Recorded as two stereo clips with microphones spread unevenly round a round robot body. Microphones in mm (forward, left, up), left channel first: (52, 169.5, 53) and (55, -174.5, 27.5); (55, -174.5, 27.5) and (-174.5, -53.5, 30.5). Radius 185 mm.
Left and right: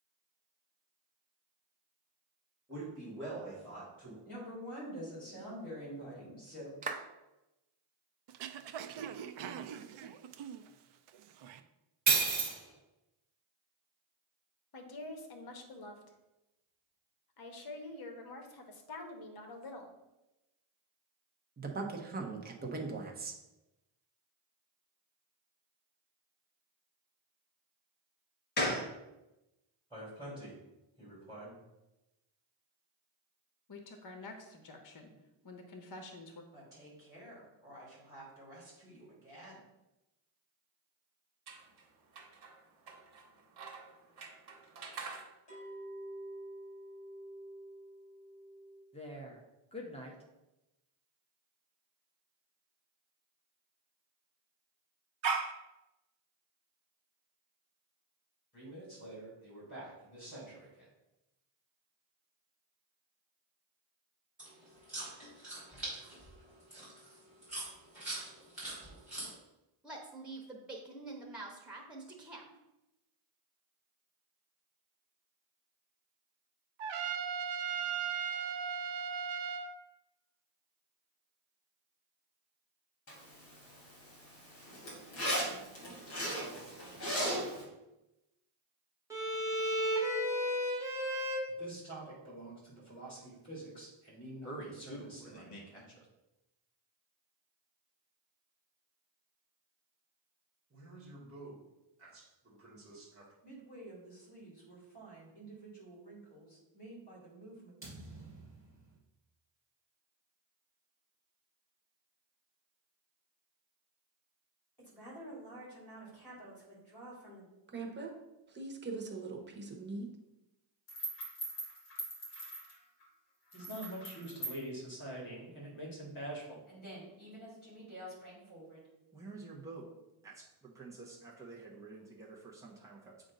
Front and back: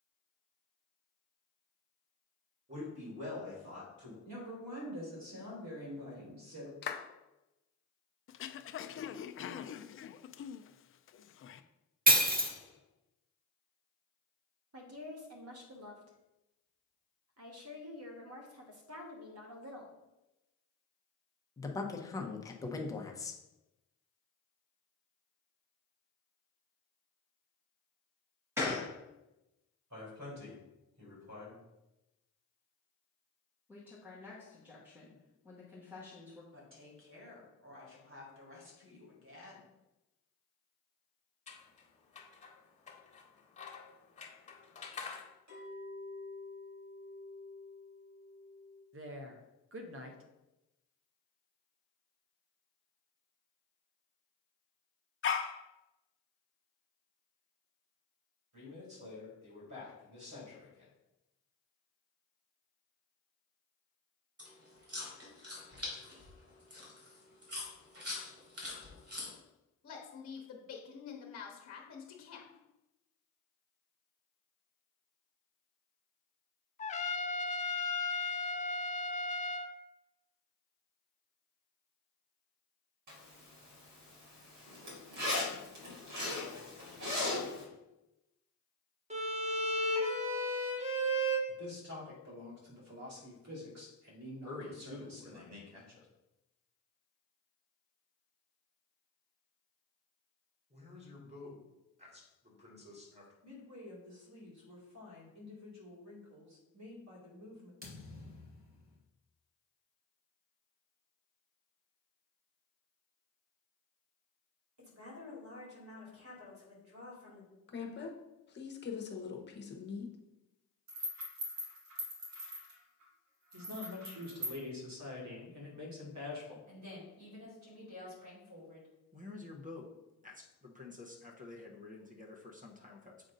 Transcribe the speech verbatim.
Would it be well, I thought, to Number one doesn't sound very inviting, so. My dearest and much beloved, I assure you your remarks have astounded me not a little. The bucket hummed at the windlass. I have plenty, he replied. We took our next ejection when the confessions were. But take care, or I shall have to rescue you again. There. Good night. Three minutes later, they were back in the center again. Let's leave the bacon in the mousetrap and to camp. This topic belongs to the philosophy of physics and need not Hurry concern too, us. Or they may catch us. Where is your boat? Asked the princess after. Midway of the sleeves were fine individual wrinkles made by the movement. It's rather a large amount of capital to withdraw from the... Grandpa, please give us a little piece of meat. He's not much used to lady society, and it makes him bashful. And then, even as Jimmy Dale sprang forward, "Where is your boat?" asked the princess after they had ridden together for some time without speaking.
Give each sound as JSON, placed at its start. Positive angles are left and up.
{"t": 2.7, "sound": "a man speaking", "azimuth_deg": -165, "distance_m": 1.9}
{"t": 4.2, "sound": "a woman speaking", "azimuth_deg": 160, "distance_m": 3.0}
{"t": 6.8, "sound": "a clap", "azimuth_deg": -40, "distance_m": 0.7}
{"t": 8.3, "sound": "throat clearing", "azimuth_deg": -75, "distance_m": 0.5}
{"t": 12.1, "sound": "breaking glass", "azimuth_deg": -155, "distance_m": 0.8}
{"t": 14.7, "sound": "a woman speaking", "azimuth_deg": 115, "distance_m": 0.9}
{"t": 21.6, "sound": "a man speaking", "azimuth_deg": -90, "distance_m": 0.9}
{"t": 28.6, "sound": "a gunshot", "azimuth_deg": 80, "distance_m": 0.6}
{"t": 29.9, "sound": "a man speaking", "azimuth_deg": 170, "distance_m": 3.5}
{"t": 33.7, "sound": "a woman speaking", "azimuth_deg": 70, "distance_m": 0.8}
{"t": 36.5, "sound": "a woman speaking", "azimuth_deg": -170, "distance_m": 2.5}
{"t": 41.5, "sound": "scissors", "azimuth_deg": -90, "distance_m": 1.4}
{"t": 45.5, "sound": "a clink", "azimuth_deg": 165, "distance_m": 3.5}
{"t": 48.9, "sound": "a woman speaking", "azimuth_deg": 165, "distance_m": 0.7}
{"t": 55.2, "sound": "a dog barking", "azimuth_deg": -70, "distance_m": 1.2}
{"t": 58.5, "sound": "a man speaking", "azimuth_deg": 155, "distance_m": 3.5}
{"t": 64.4, "sound": "chewing", "azimuth_deg": -175, "distance_m": 2.5}
{"t": 69.8, "sound": "a woman speaking", "azimuth_deg": -5, "distance_m": 0.9}
{"t": 76.8, "sound": "a trumpet", "azimuth_deg": -95, "distance_m": 0.8}
{"t": 83.1, "sound": "a zipper", "azimuth_deg": 145, "distance_m": 2.0}
{"t": 89.1, "sound": "a violin", "azimuth_deg": -160, "distance_m": 1.1}
{"t": 91.5, "sound": "a man speaking", "azimuth_deg": 170, "distance_m": 3.0}
{"t": 94.4, "sound": "a man speaking", "azimuth_deg": 135, "distance_m": 1.8}
{"t": 100.7, "sound": "a man speaking", "azimuth_deg": -160, "distance_m": 1.7}
{"t": 103.4, "sound": "a woman speaking", "azimuth_deg": 160, "distance_m": 2.5}
{"t": 107.8, "sound": "a thud", "azimuth_deg": -175, "distance_m": 2.5}
{"t": 114.8, "sound": "a woman speaking", "azimuth_deg": 180, "distance_m": 3.0}
{"t": 117.7, "sound": "a woman speaking", "azimuth_deg": -50, "distance_m": 1.1}
{"t": 120.9, "sound": "a rattle", "azimuth_deg": 145, "distance_m": 1.5}
{"t": 123.5, "sound": "a man speaking", "azimuth_deg": 150, "distance_m": 1.8}
{"t": 126.7, "sound": "a woman speaking", "azimuth_deg": 155, "distance_m": 3.0}
{"t": 129.1, "sound": "a man speaking", "azimuth_deg": -160, "distance_m": 0.9}